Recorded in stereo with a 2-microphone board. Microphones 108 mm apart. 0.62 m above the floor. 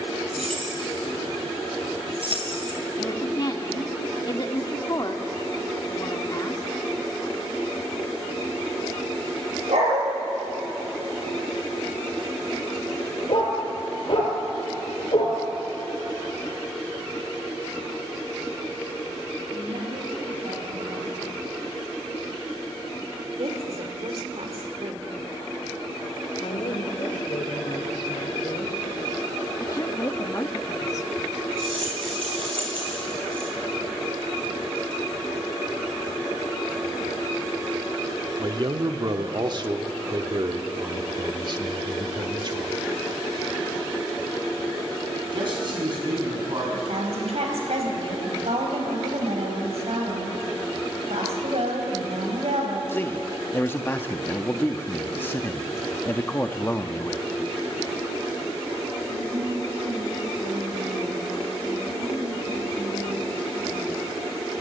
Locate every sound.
0.3 s keys jangling: 70° right (ahead or behind), 4 m; by 2.8 s 60° right (ahead or behind), 2 m
3.0 s a woman speaking: 40° left (ahead or behind), 1.4 m
9.7 s a dog barking: 80° right, 7 m
13.3 s a dog barking: 55° left (ahead or behind), 5 m
19.5 s a woman speaking: 65° right (ahead or behind), 4.5 m
23.4 s a woman speaking: 65° right (ahead or behind), 1.9 m
26.4 s a woman speaking: 60° left (ahead or behind), 2 m
29.6 s a woman speaking: 30° left (ahead or behind), 0.8 m
31.6 s a rattle: 60° right (ahead or behind), 3.5 m
38.4 s a man speaking: 45° right (ahead or behind), 1.1 m
45.3 s a man speaking: 45° right (ahead or behind), 6 m
46.7 s a woman speaking: 75° right (ahead or behind), 4.5 m
52.9 s a man speaking: 20° left (ahead or behind), 0.8 m
59.1 s a woman speaking: 70° right (ahead or behind), 5 m